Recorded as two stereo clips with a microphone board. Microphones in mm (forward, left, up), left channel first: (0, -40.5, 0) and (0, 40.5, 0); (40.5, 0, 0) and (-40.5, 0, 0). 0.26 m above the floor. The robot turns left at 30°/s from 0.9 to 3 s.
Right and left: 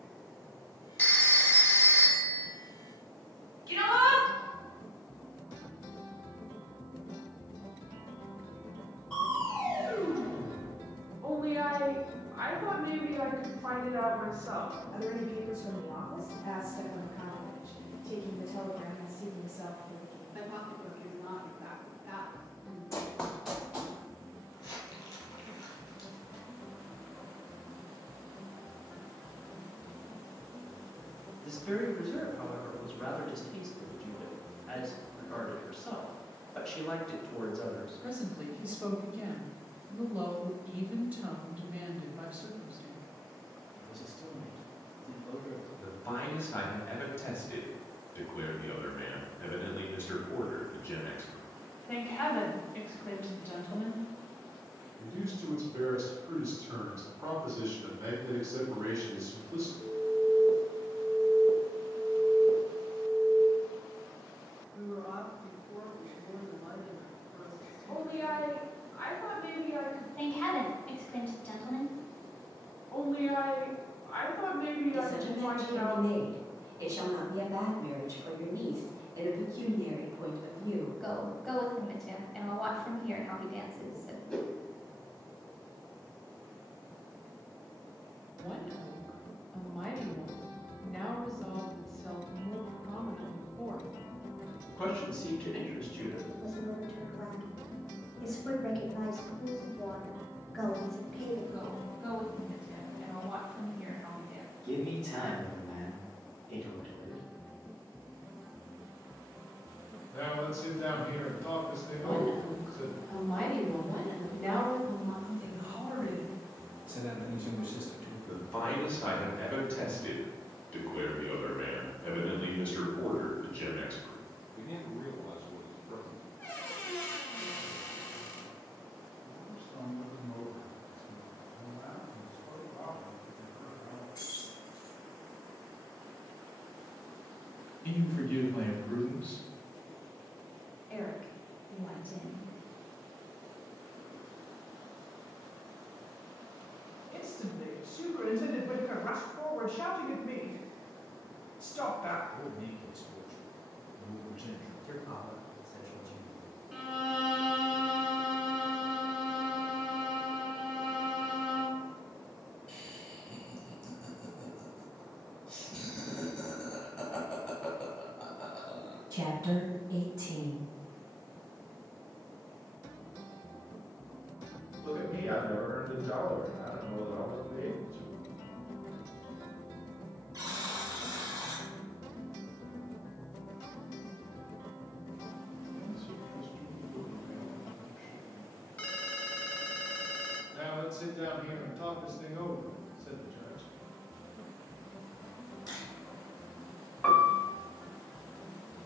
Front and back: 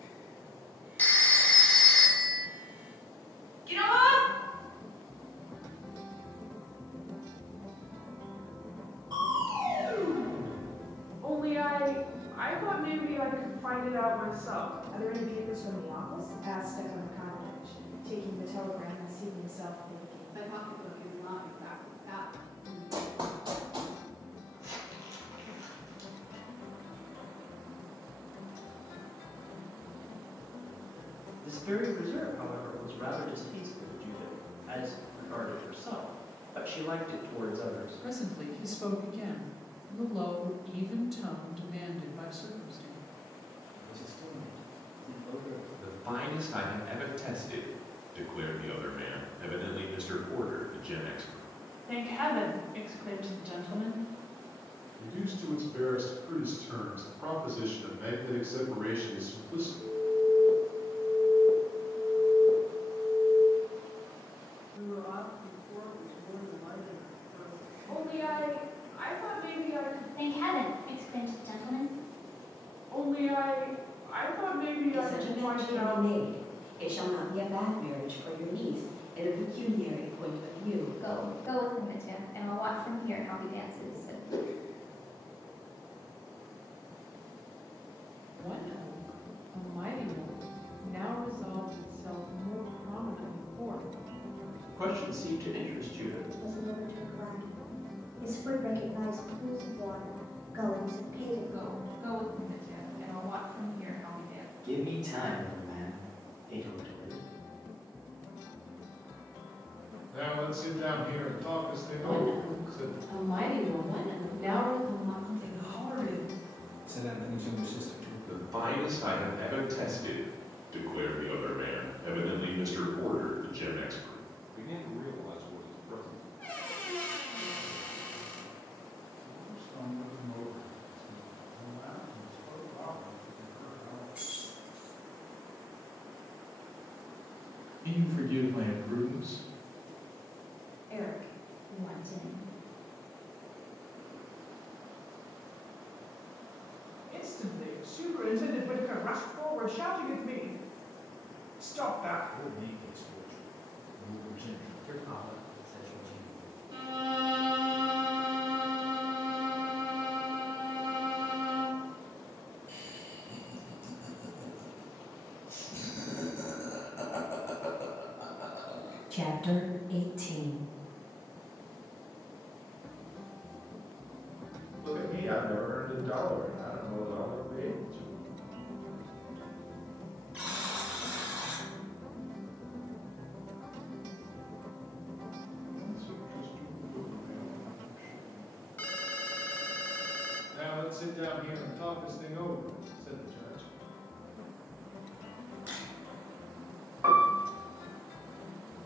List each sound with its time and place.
1.0 s a phone ringing: 45° right, 0.6 m; by 2.5 s 90° right, 0.6 m
3.7 s a shout: 120° left, 2.0 m
9.1 s crushing: 165° right, 1.6 m
11.2 s a woman speaking: 130° left, 1.8 m
14.9 s a woman speaking: 120° right, 1.5 m
20.3 s a woman speaking: 150° left, 1.8 m
22.9 s running footsteps: 140° right, 0.8 m; by 23.9 s 155° left, 1.6 m
24.5 s crumpling: 130° right, 1.8 m
31.4 s a woman speaking: 165° right, 1.2 m
38.0 s a woman speaking: 100° left, 0.9 m
43.7 s a man speaking: 175° left, 2.0 m
45.8 s a man speaking: 115° right, 1.1 m
51.9 s a woman speaking: 120° right, 1.3 m
55.0 s a man speaking: 125° left, 1.7 m
59.8 s an alarm: 145° left, 0.7 m
64.7 s a woman speaking: 165° left, 1.1 m
67.9 s a woman speaking: 60° right, 1.3 m
70.2 s a woman speaking: 35° right, 1.3 m
72.9 s a woman speaking: 125° right, 1.7 m
74.9 s a woman speaking: 110° left, 1.8 m
81.0 s a woman speaking: 5° right, 1.3 m
84.3 s a whoosh: 15° right, 0.6 m
88.3 s a woman speaking: 175° right, 0.9 m
94.7 s a woman speaking: 165° right, 1.8 m
96.3 s a woman speaking: straight behind, 1.6 m
101.5 s a woman speaking: 150° left, 1.1 m
104.6 s a man speaking: 175° right, 2.0 m
110.1 s a man speaking: 100° right, 1.5 m
112.0 s a woman speaking: 145° right, 1.5 m
113.8 s a woman speaking: 110° left, 1.4 m
115.2 s a man speaking: 140° left, 1.5 m
118.2 s a man speaking: 160° right, 1.7 m
124.5 s a man speaking: 135° right, 1.9 m
126.4 s a squeak: 55° right, 0.8 m
129.2 s a man speaking: 65° right, 1.2 m
134.2 s keys jangling: 115° right, 1.5 m
137.8 s a man speaking: 150° right, 1.3 m
140.9 s a woman speaking: 35° right, 1.1 m
147.1 s a woman speaking: 115° right, 0.9 m
152.3 s a man speaking: 15° left, 1.3 m
154.8 s a man speaking: 135° right, 1.8 m
156.7 s a violin: 175° left, 0.8 m
162.7 s laughter: 20° right, 1.5 m
169.1 s a woman speaking: 90° left, 1.5 m
174.8 s a man speaking: 120° left, 1.7 m
180.3 s a buzzer: 110° left, 1.6 m
185.7 s a man speaking: 175° right, 1.3 m
188.8 s a ringtone: 40° right, 0.6 m
190.5 s a man speaking: 150° left, 1.5 m
195.7 s a camera shutter: 120° right, 1.7 m
197.0 s a piano: 160° right, 0.7 m